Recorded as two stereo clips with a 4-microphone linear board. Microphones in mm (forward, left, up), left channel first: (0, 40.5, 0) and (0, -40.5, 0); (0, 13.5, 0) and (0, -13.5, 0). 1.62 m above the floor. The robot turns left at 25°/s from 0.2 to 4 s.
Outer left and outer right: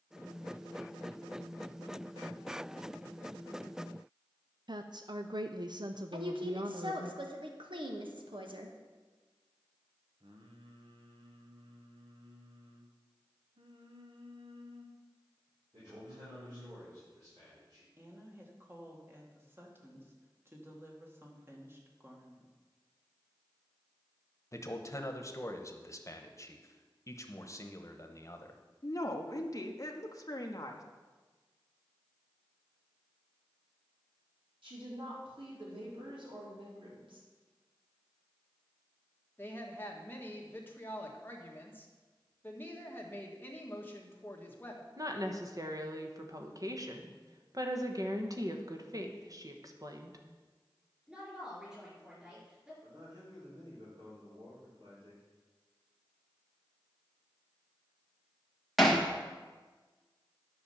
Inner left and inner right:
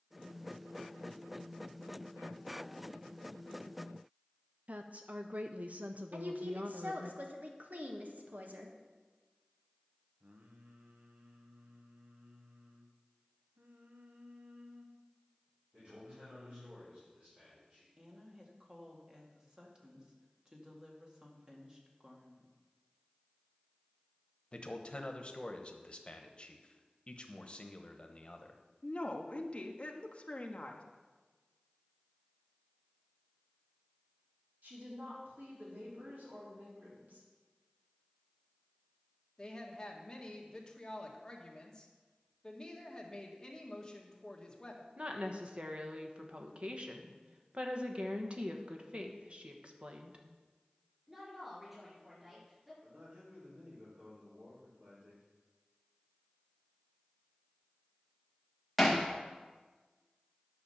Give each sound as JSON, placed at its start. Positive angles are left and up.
{"t": 4.7, "sound": "a woman speaking", "side_deg": -55, "distance_m": 0.5}
{"t": 6.1, "sound": "a woman speaking", "side_deg": -70, "distance_m": 1.5}
{"t": 10.2, "sound": "singing", "side_deg": -80, "distance_m": 1.3}
{"t": 15.7, "sound": "a man speaking", "side_deg": -50, "distance_m": 4.5}
{"t": 18.0, "sound": "a woman speaking", "side_deg": -25, "distance_m": 2.0}
{"t": 24.5, "sound": "a man speaking", "side_deg": 35, "distance_m": 1.1}
{"t": 28.8, "sound": "a woman speaking", "side_deg": 40, "distance_m": 0.9}
{"t": 34.6, "sound": "a woman speaking", "side_deg": -85, "distance_m": 4.0}
{"t": 39.4, "sound": "a woman speaking", "side_deg": 25, "distance_m": 1.7}
{"t": 45.0, "sound": "a woman speaking", "side_deg": -45, "distance_m": 1.2}
{"t": 51.1, "sound": "a woman speaking", "side_deg": -10, "distance_m": 5.5}
{"t": 52.8, "sound": "a man speaking", "side_deg": -55, "distance_m": 5.5}
{"t": 58.8, "sound": "hammering", "side_deg": 0, "distance_m": 1.8}